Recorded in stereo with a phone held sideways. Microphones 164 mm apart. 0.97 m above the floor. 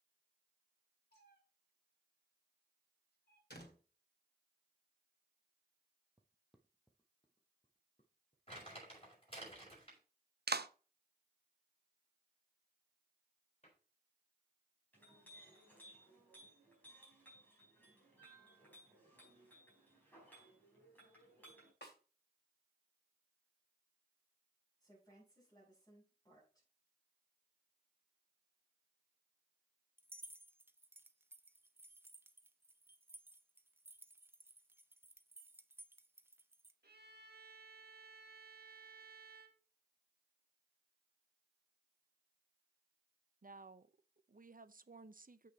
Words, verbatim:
Sir Francis Levison Bart. Now, we have sworn secret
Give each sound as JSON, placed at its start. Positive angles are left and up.
{"t": 1.1, "sound": "a cat meowing", "side_deg": 70, "distance_m": 2.0}
{"t": 3.5, "sound": "a door slam", "side_deg": 70, "distance_m": 2.0}
{"t": 6.2, "sound": "footsteps", "side_deg": -20, "distance_m": 1.5}
{"t": 8.5, "sound": "crumpling", "side_deg": 35, "distance_m": 6.0}
{"t": 10.5, "sound": "a clap", "side_deg": -70, "distance_m": 0.6}
{"t": 13.6, "sound": "a cupboard door", "side_deg": 40, "distance_m": 3.5}
{"t": 14.9, "sound": "a clink", "side_deg": 10, "distance_m": 4.5}
{"t": 21.8, "sound": "a snare drum", "side_deg": 80, "distance_m": 2.5}
{"t": 24.8, "sound": "a woman speaking", "side_deg": 25, "distance_m": 5.0}
{"t": 30.0, "sound": "keys jangling", "side_deg": -15, "distance_m": 0.6}
{"t": 36.8, "sound": "a violin", "side_deg": -70, "distance_m": 1.6}
{"t": 43.4, "sound": "a woman speaking", "side_deg": -55, "distance_m": 0.5}